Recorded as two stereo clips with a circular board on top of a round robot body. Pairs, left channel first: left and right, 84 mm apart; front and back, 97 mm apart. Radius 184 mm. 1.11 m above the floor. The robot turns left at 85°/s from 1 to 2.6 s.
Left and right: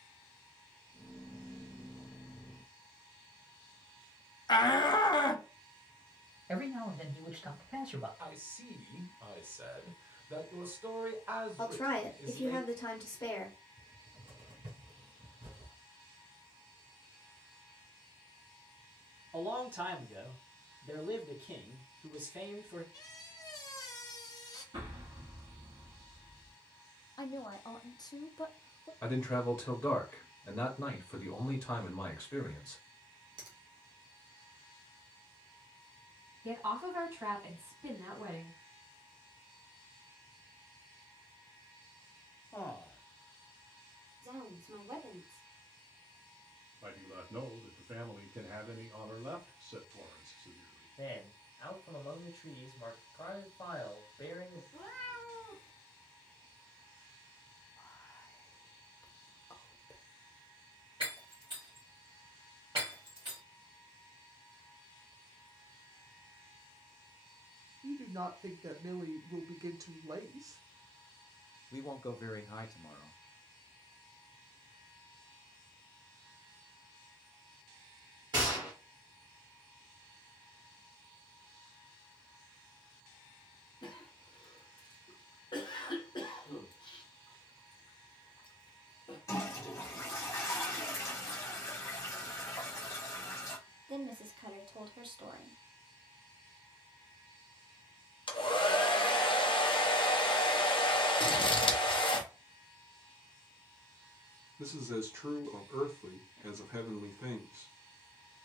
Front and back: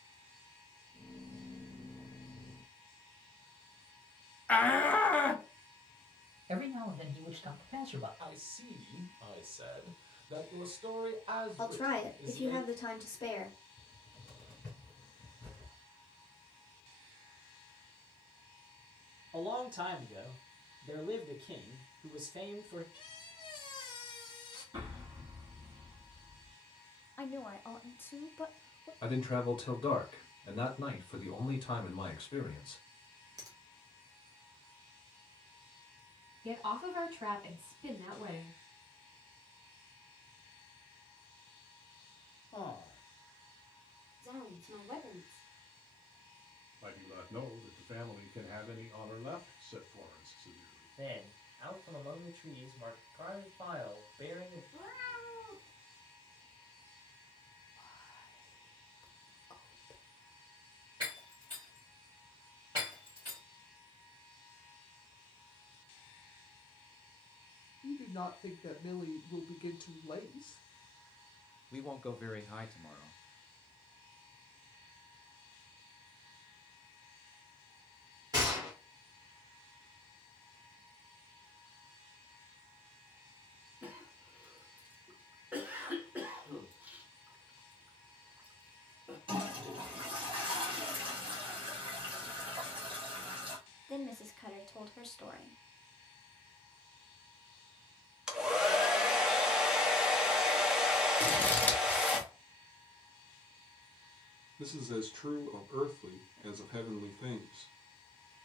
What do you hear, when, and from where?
4.5 s a shout: 75° left, 0.7 m
6.5 s a man speaking: 170° right, 1.1 m
8.2 s a man speaking: 155° right, 1.1 m
11.6 s a woman speaking: 45° left, 0.9 m
13.8 s a cupboard door: 75° right, 1.4 m
19.3 s a man speaking: 150° right, 1.5 m
22.9 s a squeak: 45° left, 0.5 m
24.7 s an explosion: 130° right, 1.1 m
27.2 s a woman speaking: 65° left, 0.8 m
29.0 s a man speaking: 40° left, 0.9 m
33.4 s a finger snap: 125° right, 0.6 m
36.4 s a woman speaking: 145° right, 1.5 m
42.5 s a man speaking: 35° left, 1.1 m
44.2 s a woman speaking: 130° right, 1.3 m
46.8 s a man speaking: 140° right, 1.0 m
51.0 s a man speaking: 135° left, 1.1 m
54.7 s a cat meowing: 90° left, 0.7 m
57.8 s whispering: 35° left, 0.9 m
61.0 s breaking glass: 135° right, 1.0 m
67.8 s a woman speaking: 40° right, 0.5 m
71.7 s a man speaking: 75° left, 0.6 m
78.3 s a gunshot: 130° right, 1.5 m
83.8 s a cough: 110° left, 1.2 m
89.3 s a toilet flushing: 145° left, 1.1 m
93.9 s a woman speaking: 85° right, 1.0 m
98.3 s a hair dryer: 95° left, 0.8 m
101.2 s scissors: 75° left, 0.8 m
104.6 s a man speaking: 150° right, 1.5 m